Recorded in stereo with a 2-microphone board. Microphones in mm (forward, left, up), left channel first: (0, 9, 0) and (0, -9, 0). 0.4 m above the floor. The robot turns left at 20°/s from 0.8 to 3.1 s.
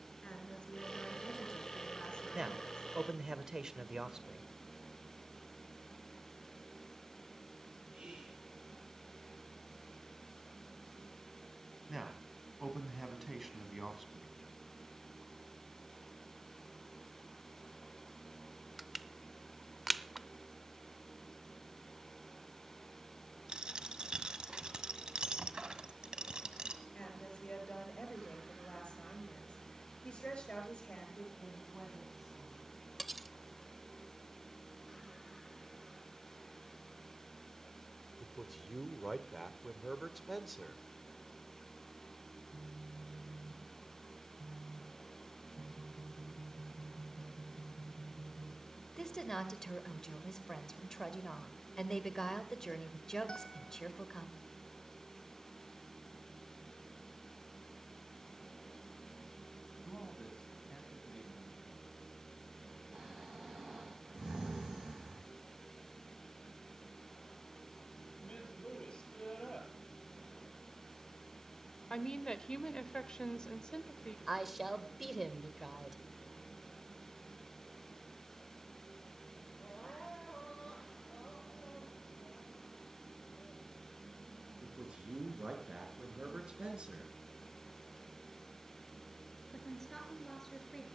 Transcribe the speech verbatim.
Now, open the habitation of the offspring. Now, open the habitation of the offspring. And as he had done every day for the last nine years, he stretched out his hand with winged weapons. It puts you right back with Herbert Spencer. This did not deter Ojo and his friends from trudging on, and they beguiled the journey with jokes and cheerful company. Through all this, Patrick made no Samantha, Lotus, look that up. I mean that human affections and sympathy... I shall beat him, he cried. It puts you right back with Herbert Spencer. But when Scotland lost her freedom,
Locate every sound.
0.2 s a woman speaking: 120° left, 4.5 m; by 3.3 s 75° left, 4.5 m
2.3 s a man speaking: 40° right (ahead or behind), 1.6 m; by 4.5 s 35° right (ahead or behind), 1.6 m
7.9 s whispering: 65° right (ahead or behind), 9 m
11.9 s a man speaking: 5° right (ahead or behind), 3 m
18.8 s crushing: 5° right (ahead or behind), 0.6 m
23.5 s a dropped coin: 50° right (ahead or behind), 1.4 m
26.9 s a woman speaking: 70° left (ahead or behind), 8 m
31.4 s a woman speaking: 15° right (ahead or behind), 2.5 m
33.0 s cutlery clinking: 5° left (ahead or behind), 0.7 m
38.2 s a man speaking: centre (ahead or behind), 1.3 m
42.3 s a phone buzzing: 50° right (ahead or behind), 8 m
49.0 s a woman speaking: 30° left (ahead or behind), 1.9 m
53.3 s a guitar: 50° left (ahead or behind), 3 m
59.9 s a man speaking: 60° left (ahead or behind), 3 m
62.9 s snoring: 75° right (ahead or behind), 9.5 m
68.2 s a woman speaking: 65° left (ahead or behind), 9 m
71.9 s a woman speaking: 45° left (ahead or behind), 1.0 m
74.3 s a woman speaking: 10° right (ahead or behind), 1.8 m
79.6 s crying: 55° left (ahead or behind), 9.5 m
84.6 s a man speaking: 65° right (ahead or behind), 4.5 m
89.5 s a woman speaking: 15° left (ahead or behind), 5 m